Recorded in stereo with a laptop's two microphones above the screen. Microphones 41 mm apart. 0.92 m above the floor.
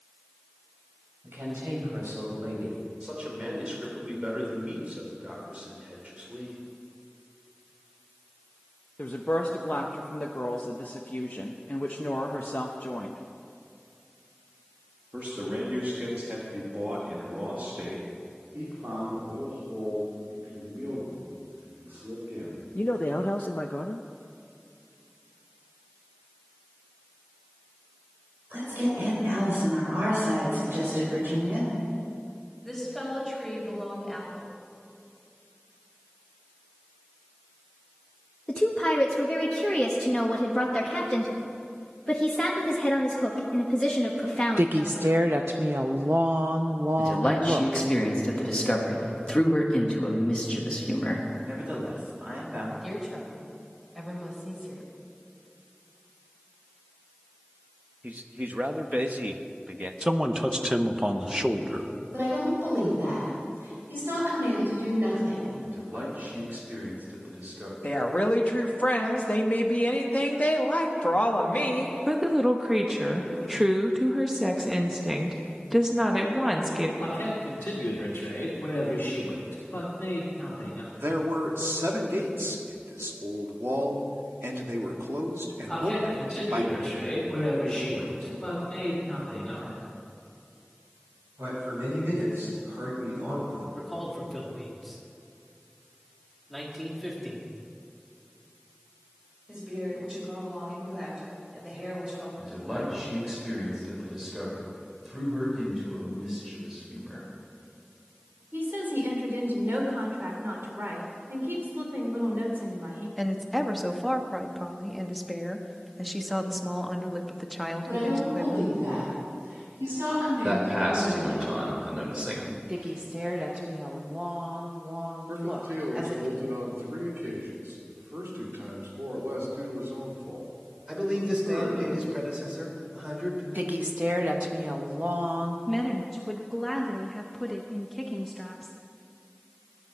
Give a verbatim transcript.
A cantankerous old lady. Such a manuscript would be better than me, said the doctor sententiously. There was a burst of laughter from the girls at this effusion, in which Nora herself joined. First, the reindeer skins had to be bought in a raw state. He found a little hole in the wheel and slipped in. You know the outhouse in my garden? Let's get Aunt Allison on our side, suggested Virginia. This fell tree belonged Apple. The two pirates were very curious to know what had brought their captain to them, but he sat with his head on his hook in a position of profound... Dickie stared at me a long, long The delight look. She experienced at the discovery threw her into a mischievous humor. Nevertheless, I am bound. Dear Trevor, ever most sincere. He's, he's rather busy, began. Someone touched him upon the shoulder. But I don't believe that. He's not coming to do nothing. The delight she experienced at the discovery. They are really true friends. They may be anything they like for all of me. But the little creature, true to her sex instinct, does not at once get... Continued her trade wherever she went, but made nothing of it. There were seven gates in this old wall, and they were closed and opened by her trade wherever she went, but made nothing of it. But for many minutes, hardly on. Recalled from Philippines. nineteen fifteen. His beard, which had grown long and black, and the hair was long. The delight she experienced at the discovery threw her into a mischievous humor. He says he entered into no contract not to write, and keeps slipping little notes into my hand. And it's ever so far, cried Polly in despair, as she saw the small underlip of the child who had believe that. He's not that passage went on, unnoticing. Dickie stared at me a long, long look. As it did on three occasions. The first two times, more or less, due to his own fault. I believe this man paid his predecessor a hundred. Dickie stared at me a long. Metternich would gladly have put it in kicking straps.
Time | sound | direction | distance
1.2 | a woman speaking | 85° right | 5 m
3.0 | a man speaking | 35° right (ahead or behind) | 3 m
9.0 | a woman speaking | 40° left (ahead or behind) | 0.8 m
15.1 | a man speaking | 45° right (ahead or behind) | 1.5 m
18.5 | a man speaking | 60° right (ahead or behind) | 3 m
22.8 | a man speaking | 45° left (ahead or behind) | 0.5 m
28.5 | a woman speaking | 65° right (ahead or behind) | 4.5 m
32.6 | a woman speaking | centre (ahead or behind) | 5 m
38.5 | a woman speaking | 20° left (ahead or behind) | 1.3 m
44.6 | a woman speaking | 60° right (ahead or behind) | 0.5 m
47.0 | a man speaking | 30° left (ahead or behind) | 1.4 m
51.4 | a man speaking | 40° right (ahead or behind) | 2.5 m
52.8 | a woman speaking | 10° right (ahead or behind) | 4.5 m
58.0 | a man speaking | 40° right (ahead or behind) | 0.7 m
60.0 | a man speaking | 20° right (ahead or behind) | 0.7 m
62.1 | a woman speaking | 65° right (ahead or behind) | 4 m
65.6 | a man speaking | 50° right (ahead or behind) | 3 m
67.8 | a woman speaking | 35° left (ahead or behind) | 1.1 m
72.1 | a woman speaking | 15° right (ahead or behind) | 0.7 m
77.0 | a man speaking | 60° left (ahead or behind) | 1.8 m
81.0 | a man speaking | 75° right (ahead or behind) | 1.6 m
85.7 | a man speaking | 20° left (ahead or behind) | 6 m
91.4 | a man speaking | 70° right (ahead or behind) | 5.5 m
93.7 | a man speaking | 5° right (ahead or behind) | 1.9 m
99.5 | a woman speaking | 15° right (ahead or behind) | 4.5 m
102.4 | a man speaking | 15° right (ahead or behind) | 4 m
108.5 | a woman speaking | 60° right (ahead or behind) | 2.5 m
113.2 | a woman speaking | 5° right (ahead or behind) | 1.2 m
117.9 | a woman speaking | 60° right (ahead or behind) | 6.5 m
120.4 | a man speaking | 25° right (ahead or behind) | 4 m
122.7 | a woman speaking | 30° right (ahead or behind) | 0.9 m
125.3 | a man speaking | 75° right (ahead or behind) | 3 m
130.9 | a man speaking | 25° right (ahead or behind) | 3.5 m
133.6 | a woman speaking | 50° right (ahead or behind) | 1.1 m
135.7 | a woman speaking | 10° left (ahead or behind) | 0.6 m